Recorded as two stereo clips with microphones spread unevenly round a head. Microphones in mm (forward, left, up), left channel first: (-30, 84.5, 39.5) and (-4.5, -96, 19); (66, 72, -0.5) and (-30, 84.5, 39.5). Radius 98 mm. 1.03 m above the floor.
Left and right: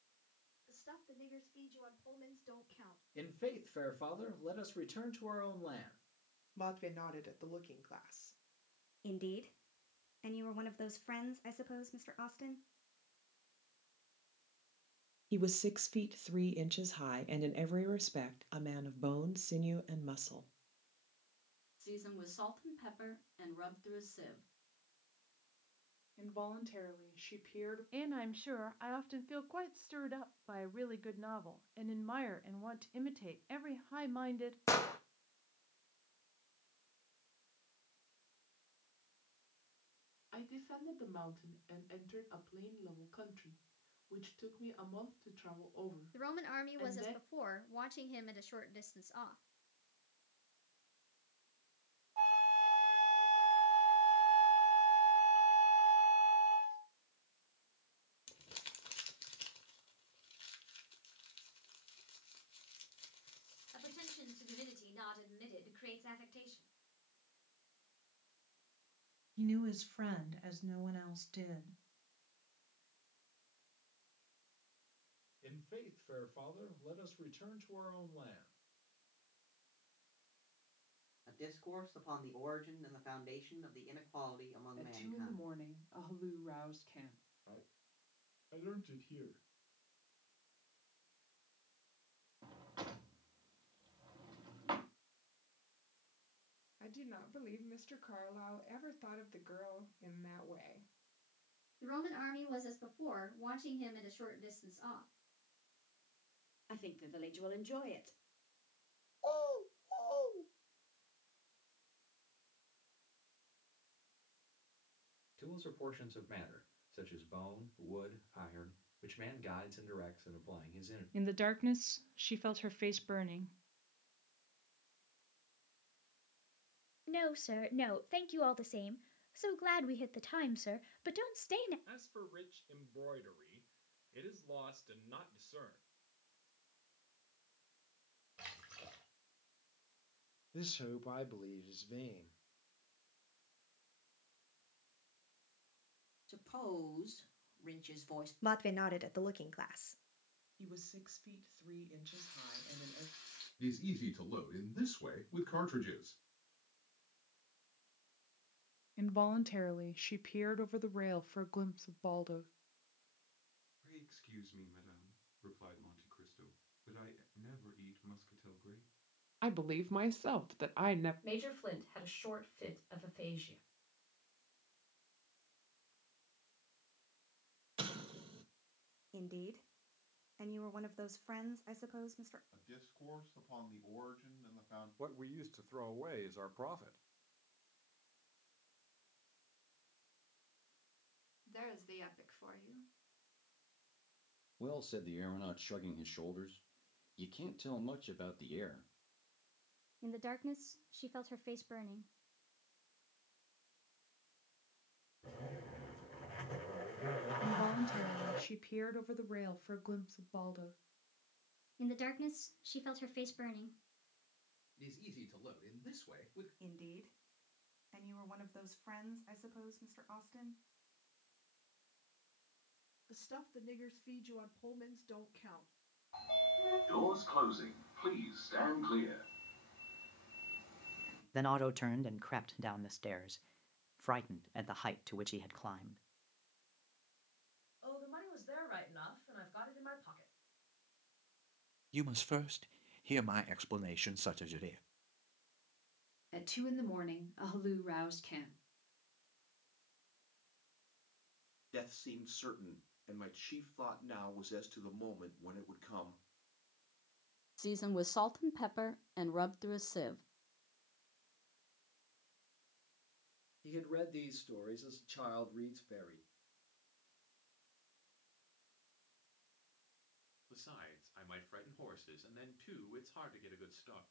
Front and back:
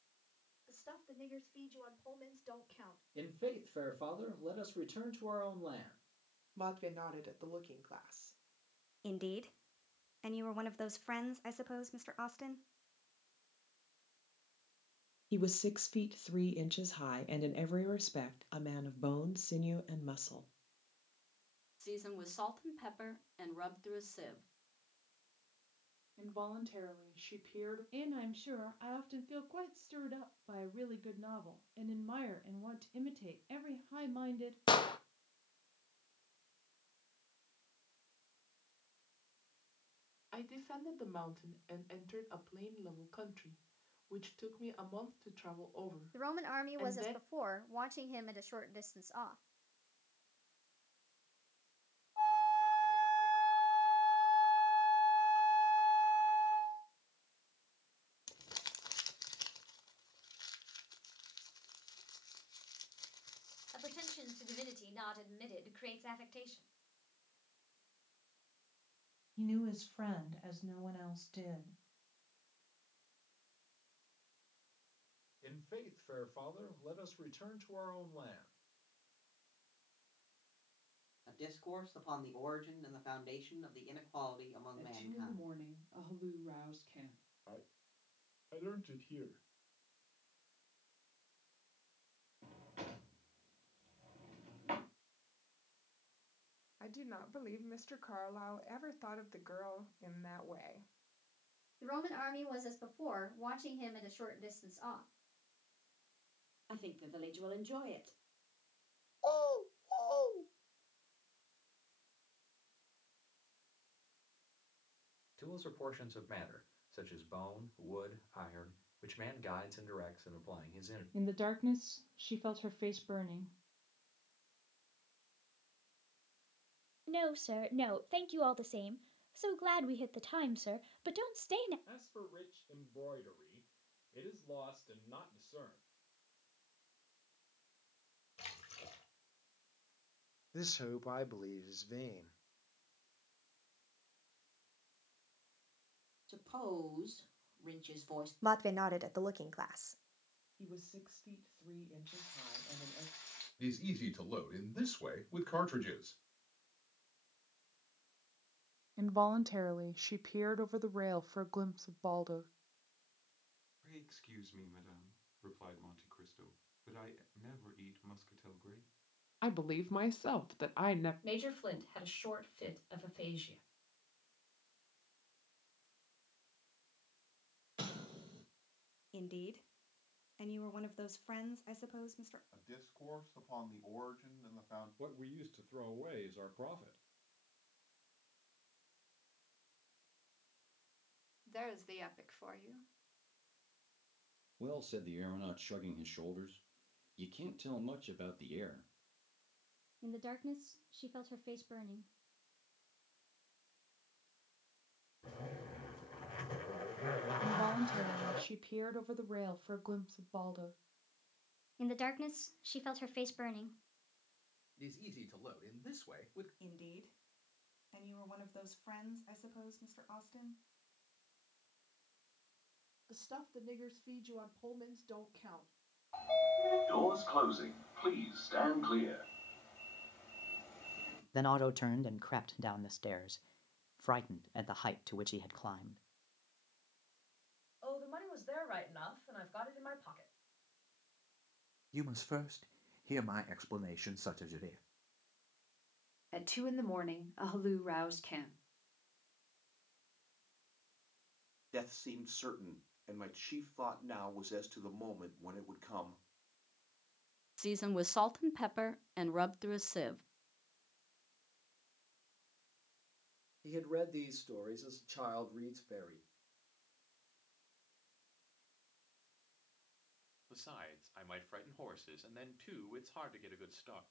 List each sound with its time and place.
0.7 s a woman speaking: 60° left, 5.5 m; by 3.0 s 80° left, 4 m
3.1 s a man speaking: 145° left, 2.5 m
6.6 s a woman speaking: 145° left, 1.8 m
9.0 s a woman speaking: 65° left, 1.0 m
15.3 s a woman speaking: 25° right, 0.9 m
21.8 s a woman speaking: 75° left, 3 m
26.2 s a woman speaking: 145° left, 2.5 m
27.9 s a woman speaking: 155° right, 1.0 m
34.7 s an explosion: 20° left, 1.0 m
40.3 s a woman speaking: 75° left, 3.5 m
46.1 s a woman speaking: 95° left, 0.8 m
52.2 s a flute: 135° right, 1.5 m
58.3 s crumpling: 50° left, 0.9 m
63.7 s a woman speaking: 75° left, 3.5 m
69.4 s a woman speaking: 90° right, 1.8 m
75.4 s a man speaking: 45° left, 3.5 m
81.3 s a man speaking: 25° left, 3 m
84.8 s a woman speaking: 175° left, 2 m
87.5 s a man speaking: 65° left, 3.5 m
92.4 s a drawer: 150° right, 1.5 m
96.8 s a woman speaking: 45° left, 1.6 m
101.8 s a woman speaking: 60° left, 3 m
106.7 s a woman speaking: 145° left, 2.5 m
109.2 s a bird: 45° left, 0.7 m
115.4 s a man speaking: 50° left, 3.5 m
121.1 s a woman speaking: 120° right, 0.8 m
127.1 s a woman speaking: 145° left, 0.7 m
131.9 s a man speaking: 70° right, 1.5 m
138.4 s a splash: 5° left, 2 m
140.5 s a man speaking: 35° left, 1.0 m
146.3 s a woman speaking: 135° left, 2.5 m
148.4 s a woman speaking: 105° left, 0.9 m
150.6 s a woman speaking: 100° right, 2 m
152.1 s frying: 60° left, 4.5 m
153.6 s a man speaking: 75° left, 4 m
159.0 s a woman speaking: 110° left, 0.6 m
163.8 s a man speaking: 80° left, 4 m
169.4 s a woman speaking: 25° right, 0.8 m
171.2 s a woman speaking: 20° left, 3 m
177.8 s an explosion: 145° right, 1.5 m
179.1 s a woman speaking: 10° right, 1.0 m
182.5 s a man speaking: 50° left, 5.5 m
185.0 s a man speaking: 150° right, 0.9 m
191.5 s a woman speaking: 85° left, 2.5 m
194.6 s a man speaking: 160° left, 1.1 m
200.0 s a woman speaking: 135° right, 0.6 m
205.2 s a zipper: 35° left, 5 m
207.4 s a woman speaking: 135° left, 1.2 m
211.8 s a woman speaking: 65° left, 1.5 m
214.8 s a man speaking: 55° left, 3 m
216.6 s a woman speaking: 5° right, 2 m
223.1 s a woman speaking: 125° left, 2 m
226.1 s a sliding door: 60° left, 5.5 m
231.3 s a man speaking: 5° left, 0.6 m
237.8 s a woman speaking: 70° left, 5 m
241.9 s a man speaking: 110° right, 0.5 m
246.3 s a woman speaking: 60° left, 2 m
251.7 s a man speaking: 105° left, 2.5 m
257.6 s a woman speaking: 45° left, 0.6 m
263.6 s a man speaking: 105° left, 2 m
270.5 s a man speaking: 85° left, 2.5 m